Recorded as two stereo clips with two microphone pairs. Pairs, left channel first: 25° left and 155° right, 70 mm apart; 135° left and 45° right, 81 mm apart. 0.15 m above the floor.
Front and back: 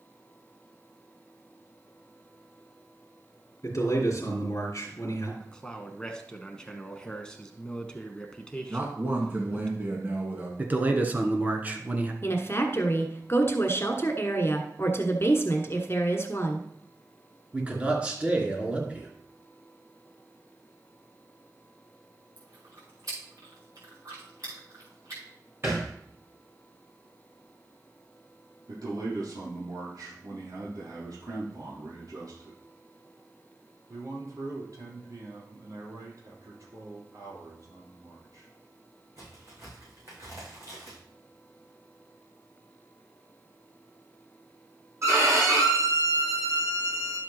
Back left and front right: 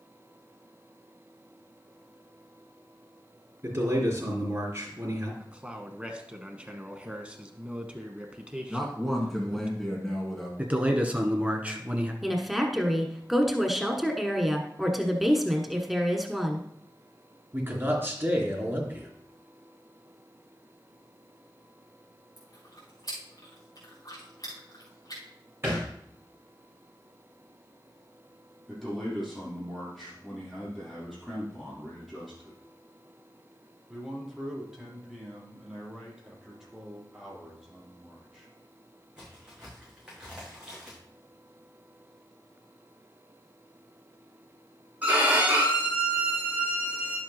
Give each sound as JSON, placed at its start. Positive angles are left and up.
{"t": 3.6, "sound": "a man speaking", "azimuth_deg": -5, "distance_m": 2.5}
{"t": 5.4, "sound": "a man speaking", "azimuth_deg": -25, "distance_m": 1.0}
{"t": 8.7, "sound": "a man speaking", "azimuth_deg": -135, "distance_m": 1.5}
{"t": 10.6, "sound": "a man speaking", "azimuth_deg": -105, "distance_m": 1.3}
{"t": 12.2, "sound": "a woman speaking", "azimuth_deg": 40, "distance_m": 1.3}
{"t": 17.5, "sound": "a man speaking", "azimuth_deg": -90, "distance_m": 2.0}
{"t": 22.4, "sound": "chewing", "azimuth_deg": 170, "distance_m": 3.5}
{"t": 25.6, "sound": "a thud", "azimuth_deg": -105, "distance_m": 3.0}
{"t": 28.7, "sound": "a man speaking", "azimuth_deg": -135, "distance_m": 4.0}
{"t": 33.9, "sound": "a man speaking", "azimuth_deg": -125, "distance_m": 4.0}
{"t": 39.2, "sound": "a crack", "azimuth_deg": -120, "distance_m": 5.0}
{"t": 45.0, "sound": "a violin", "azimuth_deg": -115, "distance_m": 3.5}